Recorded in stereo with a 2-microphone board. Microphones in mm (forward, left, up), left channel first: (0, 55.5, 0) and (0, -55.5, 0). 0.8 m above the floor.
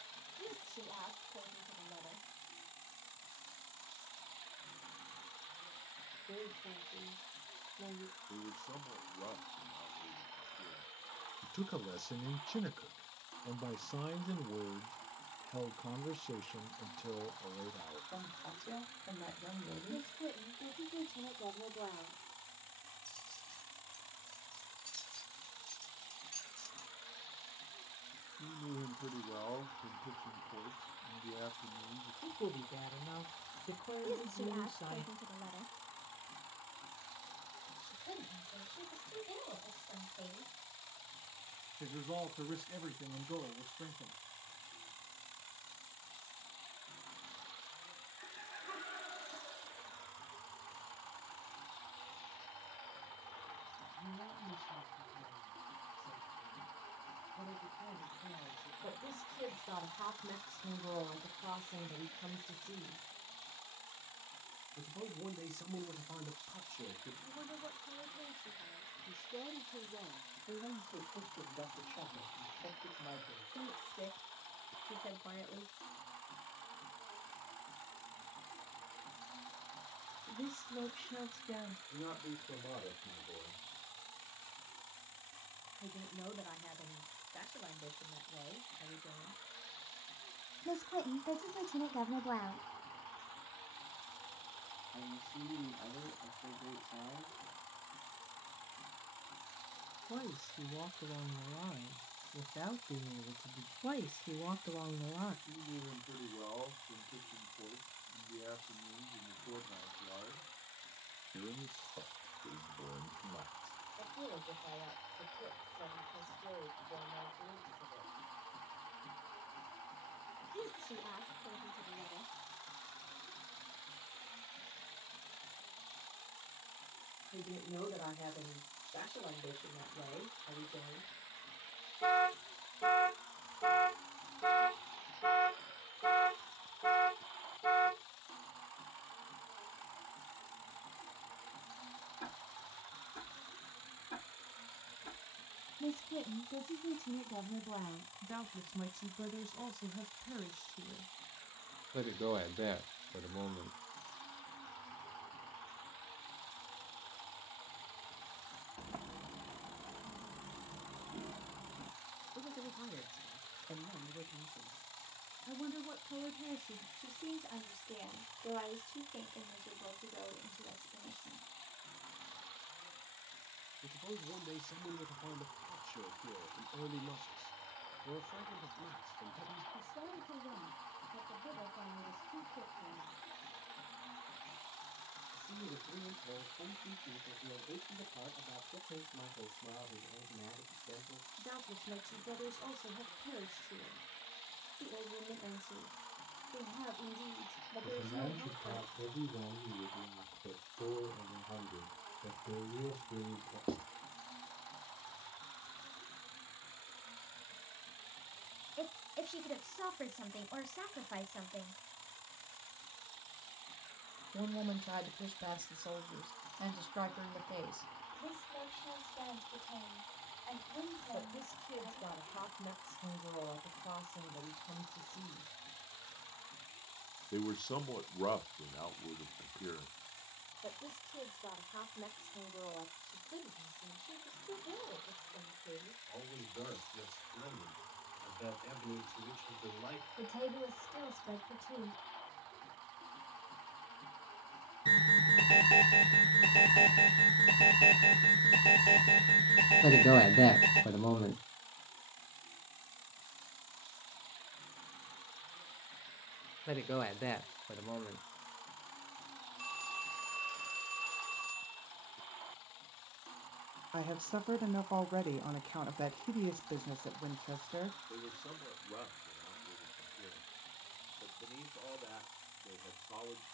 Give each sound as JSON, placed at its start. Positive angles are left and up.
{"t": 0.4, "sound": "a woman speaking", "side_deg": -35, "distance_m": 2.0}
{"t": 6.3, "sound": "a woman speaking", "side_deg": -15, "distance_m": 2.5}
{"t": 8.3, "sound": "a man speaking", "side_deg": 30, "distance_m": 0.7}
{"t": 11.4, "sound": "a man speaking", "side_deg": 0, "distance_m": 0.5}
{"t": 18.1, "sound": "a woman speaking", "side_deg": 5, "distance_m": 3.0}
{"t": 19.9, "sound": "a woman speaking", "side_deg": 50, "distance_m": 1.3}
{"t": 23.1, "sound": "keys jangling", "side_deg": 10, "distance_m": 1.0}
{"t": 28.4, "sound": "a man speaking", "side_deg": 40, "distance_m": 0.5}
{"t": 32.2, "sound": "a man speaking", "side_deg": 50, "distance_m": 0.9}
{"t": 34.0, "sound": "a woman speaking", "side_deg": -25, "distance_m": 0.6}
{"t": 37.8, "sound": "a woman speaking", "side_deg": 55, "distance_m": 3.5}
{"t": 41.8, "sound": "a man speaking", "side_deg": -50, "distance_m": 1.2}
{"t": 48.2, "sound": "laughter", "side_deg": 25, "distance_m": 2.0}
{"t": 53.9, "sound": "a woman speaking", "side_deg": 50, "distance_m": 3.0}
{"t": 58.8, "sound": "a woman speaking", "side_deg": -35, "distance_m": 1.9}
{"t": 64.8, "sound": "a man speaking", "side_deg": -25, "distance_m": 1.1}
{"t": 67.2, "sound": "a woman speaking", "side_deg": -15, "distance_m": 1.5}
{"t": 69.1, "sound": "a woman speaking", "side_deg": 5, "distance_m": 1.4}
{"t": 70.5, "sound": "a man speaking", "side_deg": 20, "distance_m": 3.5}
{"t": 73.5, "sound": "a woman speaking", "side_deg": 20, "distance_m": 1.7}
{"t": 80.3, "sound": "a woman speaking", "side_deg": 0, "distance_m": 1.7}
{"t": 81.9, "sound": "a man speaking", "side_deg": 40, "distance_m": 2.5}
{"t": 85.7, "sound": "a woman speaking", "side_deg": 10, "distance_m": 0.9}
{"t": 90.7, "sound": "a woman speaking", "side_deg": 30, "distance_m": 0.7}
{"t": 94.9, "sound": "a man speaking", "side_deg": -40, "distance_m": 1.8}
{"t": 100.1, "sound": "a woman speaking", "side_deg": 30, "distance_m": 0.5}
{"t": 103.8, "sound": "a woman speaking", "side_deg": 10, "distance_m": 0.5}
{"t": 105.5, "sound": "a man speaking", "side_deg": 20, "distance_m": 2.0}
{"t": 111.3, "sound": "a man speaking", "side_deg": -10, "distance_m": 0.9}
{"t": 114.0, "sound": "a woman speaking", "side_deg": 25, "distance_m": 4.0}
{"t": 120.5, "sound": "a woman speaking", "side_deg": 5, "distance_m": 1.9}
{"t": 127.3, "sound": "a woman speaking", "side_deg": 50, "distance_m": 2.5}
{"t": 132.0, "sound": "an alarm", "side_deg": 15, "distance_m": 1.5}
{"t": 142.2, "sound": "ticking", "side_deg": 60, "distance_m": 3.5}
{"t": 145.8, "sound": "a woman speaking", "side_deg": 65, "distance_m": 1.2}
{"t": 148.2, "sound": "a woman speaking", "side_deg": -5, "distance_m": 1.1}
{"t": 151.9, "sound": "a man speaking", "side_deg": -50, "distance_m": 0.6}
{"t": 158.8, "sound": "a sliding door", "side_deg": -65, "distance_m": 0.5}
{"t": 162.3, "sound": "a man speaking", "side_deg": -10, "distance_m": 1.1}
{"t": 165.5, "sound": "a woman speaking", "side_deg": -5, "distance_m": 0.9}
{"t": 167.0, "sound": "a woman speaking", "side_deg": 10, "distance_m": 2.5}
{"t": 173.8, "sound": "a man speaking", "side_deg": 5, "distance_m": 0.9}
{"t": 179.7, "sound": "a woman speaking", "side_deg": -15, "distance_m": 1.3}
{"t": 185.3, "sound": "a man speaking", "side_deg": 15, "distance_m": 1.9}
{"t": 188.9, "sound": "a man speaking", "side_deg": 55, "distance_m": 3.0}
{"t": 191.4, "sound": "a woman speaking", "side_deg": -30, "distance_m": 1.3}
{"t": 197.8, "sound": "a man speaking", "side_deg": 45, "distance_m": 2.5}
{"t": 203.7, "sound": "writing", "side_deg": -55, "distance_m": 0.7}
{"t": 208.8, "sound": "a woman speaking", "side_deg": 5, "distance_m": 0.9}
{"t": 214.3, "sound": "a woman speaking", "side_deg": -50, "distance_m": 0.8}
{"t": 218.1, "sound": "a woman speaking", "side_deg": 20, "distance_m": 4.0}
{"t": 221.1, "sound": "a woman speaking", "side_deg": 70, "distance_m": 1.1}
{"t": 227.3, "sound": "a man speaking", "side_deg": 40, "distance_m": 0.6}
{"t": 230.6, "sound": "a woman speaking", "side_deg": 35, "distance_m": 1.9}
{"t": 233.0, "sound": "a woman speaking", "side_deg": 40, "distance_m": 2.0}
{"t": 236.1, "sound": "a man speaking", "side_deg": 20, "distance_m": 4.0}
{"t": 240.2, "sound": "a woman speaking", "side_deg": -25, "distance_m": 1.1}
{"t": 244.8, "sound": "an alarm", "side_deg": 50, "distance_m": 1.2}
{"t": 249.8, "sound": "a man speaking", "side_deg": 50, "distance_m": 0.6}
{"t": 256.7, "sound": "a man speaking", "side_deg": 15, "distance_m": 0.6}
{"t": 259.6, "sound": "a phone ringing", "side_deg": -5, "distance_m": 2.0}
{"t": 263.9, "sound": "a woman speaking", "side_deg": -50, "distance_m": 0.5}
{"t": 268.1, "sound": "a man speaking", "side_deg": -10, "distance_m": 1.4}